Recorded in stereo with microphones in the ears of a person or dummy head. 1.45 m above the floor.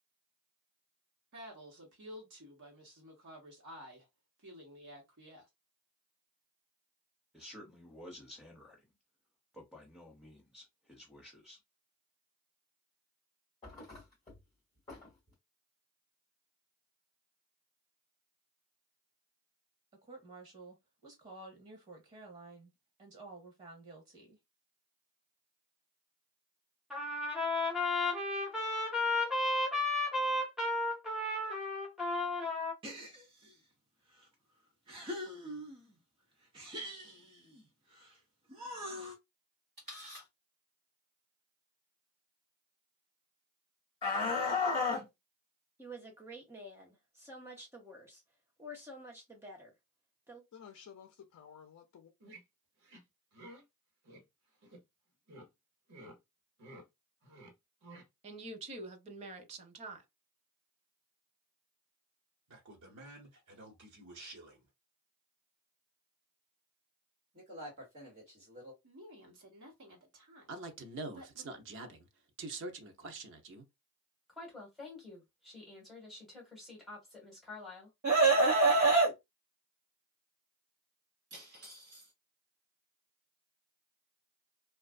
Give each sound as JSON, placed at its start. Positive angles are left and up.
{"t": 1.3, "sound": "a woman speaking", "side_deg": -60, "distance_m": 1.1}
{"t": 7.3, "sound": "a man speaking", "side_deg": -5, "distance_m": 0.5}
{"t": 13.6, "sound": "a thud", "side_deg": 5, "distance_m": 1.7}
{"t": 19.9, "sound": "a woman speaking", "side_deg": -40, "distance_m": 0.7}
{"t": 26.9, "sound": "a trumpet", "side_deg": -5, "distance_m": 0.9}
{"t": 32.8, "sound": "a gasp", "side_deg": -30, "distance_m": 0.5}
{"t": 39.8, "sound": "a camera shutter", "side_deg": -25, "distance_m": 0.8}
{"t": 44.0, "sound": "a shout", "side_deg": 20, "distance_m": 1.6}
{"t": 45.8, "sound": "a woman speaking", "side_deg": -15, "distance_m": 0.7}
{"t": 50.5, "sound": "a woman speaking", "side_deg": 50, "distance_m": 0.5}
{"t": 52.2, "sound": "a squeak", "side_deg": -70, "distance_m": 1.2}
{"t": 58.2, "sound": "a woman speaking", "side_deg": -30, "distance_m": 0.6}
{"t": 62.5, "sound": "a man speaking", "side_deg": -85, "distance_m": 1.0}
{"t": 67.3, "sound": "a man speaking", "side_deg": -35, "distance_m": 1.6}
{"t": 68.8, "sound": "a woman speaking", "side_deg": -60, "distance_m": 1.1}
{"t": 70.5, "sound": "a man speaking", "side_deg": -60, "distance_m": 0.6}
{"t": 74.3, "sound": "a woman speaking", "side_deg": -5, "distance_m": 1.5}
{"t": 78.0, "sound": "a scream", "side_deg": -50, "distance_m": 0.7}
{"t": 81.3, "sound": "cutlery clinking", "side_deg": -45, "distance_m": 1.0}